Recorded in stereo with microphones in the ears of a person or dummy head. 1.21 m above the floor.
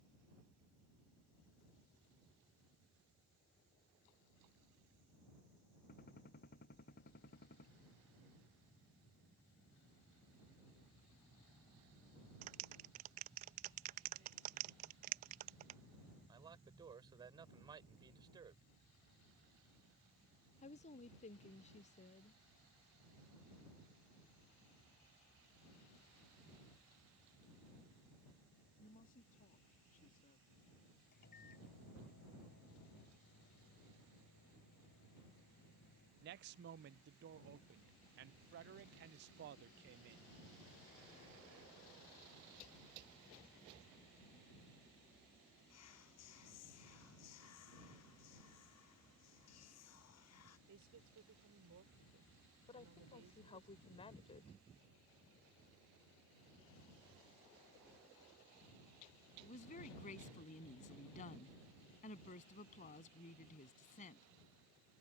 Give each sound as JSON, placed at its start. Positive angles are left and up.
{"t": 5.9, "sound": "a gunshot", "side_deg": 50}
{"t": 12.4, "sound": "a clap", "side_deg": -40}
{"t": 16.3, "sound": "a man speaking", "side_deg": -25}
{"t": 20.6, "sound": "a woman speaking", "side_deg": 30}
{"t": 28.8, "sound": "a woman speaking", "side_deg": 35}
{"t": 31.1, "sound": "a microwave", "side_deg": 50}
{"t": 36.2, "sound": "a man speaking", "side_deg": -55}
{"t": 45.7, "sound": "whispering", "side_deg": 75}
{"t": 50.7, "sound": "a woman speaking", "side_deg": -75}
{"t": 52.7, "sound": "a woman speaking", "side_deg": 25}
{"t": 59.4, "sound": "a woman speaking", "side_deg": 40}